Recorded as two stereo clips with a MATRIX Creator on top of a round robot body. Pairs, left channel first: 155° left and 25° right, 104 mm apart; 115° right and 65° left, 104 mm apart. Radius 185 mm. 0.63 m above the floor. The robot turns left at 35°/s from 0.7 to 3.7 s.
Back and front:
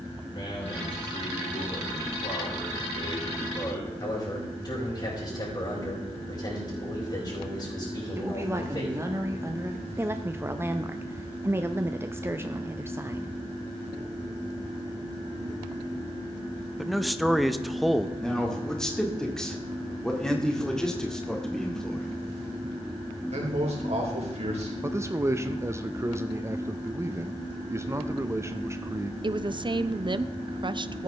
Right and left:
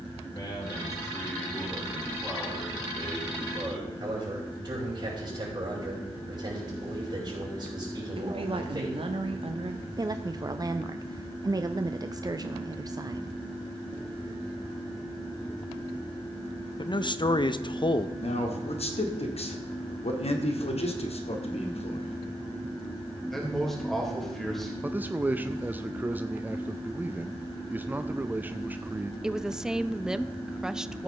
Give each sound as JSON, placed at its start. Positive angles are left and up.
{"t": 0.3, "sound": "a man speaking", "azimuth_deg": -160, "distance_m": 6.0}
{"t": 4.0, "sound": "a man speaking", "azimuth_deg": 110, "distance_m": 5.5}
{"t": 8.2, "sound": "a woman speaking", "azimuth_deg": 40, "distance_m": 1.2}
{"t": 10.0, "sound": "a woman speaking", "azimuth_deg": 35, "distance_m": 0.7}
{"t": 16.8, "sound": "a man speaking", "azimuth_deg": -110, "distance_m": 0.8}
{"t": 18.2, "sound": "a man speaking", "azimuth_deg": -120, "distance_m": 2.0}
{"t": 23.2, "sound": "a man speaking", "azimuth_deg": -25, "distance_m": 3.5}
{"t": 24.8, "sound": "a man speaking", "azimuth_deg": 10, "distance_m": 0.8}
{"t": 29.2, "sound": "a woman speaking", "azimuth_deg": -15, "distance_m": 0.7}